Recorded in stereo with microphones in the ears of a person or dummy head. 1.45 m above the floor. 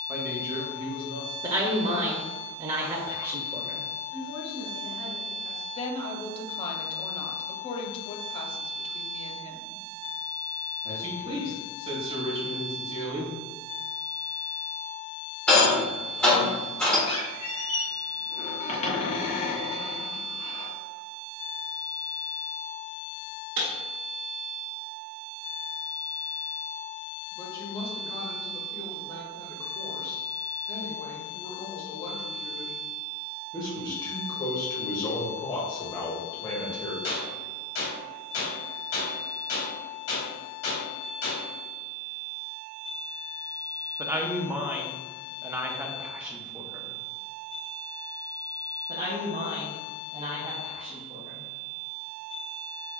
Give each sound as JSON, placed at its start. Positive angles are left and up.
{"t": 0.1, "sound": "a man speaking", "side_deg": -10, "distance_m": 1.0}
{"t": 1.4, "sound": "a woman speaking", "side_deg": -25, "distance_m": 0.5}
{"t": 4.1, "sound": "a woman speaking", "side_deg": -50, "distance_m": 1.3}
{"t": 5.8, "sound": "a woman speaking", "side_deg": 30, "distance_m": 0.6}
{"t": 10.8, "sound": "a man speaking", "side_deg": -30, "distance_m": 1.9}
{"t": 15.5, "sound": "a rattle", "side_deg": 5, "distance_m": 1.1}
{"t": 17.1, "sound": "a squeak", "side_deg": 30, "distance_m": 0.7}
{"t": 23.6, "sound": "breaking glass", "side_deg": -50, "distance_m": 1.2}
{"t": 27.3, "sound": "a woman speaking", "side_deg": 20, "distance_m": 1.3}
{"t": 33.5, "sound": "a man speaking", "side_deg": 20, "distance_m": 1.3}
{"t": 37.0, "sound": "a gunshot", "side_deg": 80, "distance_m": 1.8}
{"t": 44.0, "sound": "a woman speaking", "side_deg": -10, "distance_m": 0.5}
{"t": 48.9, "sound": "a woman speaking", "side_deg": -35, "distance_m": 0.9}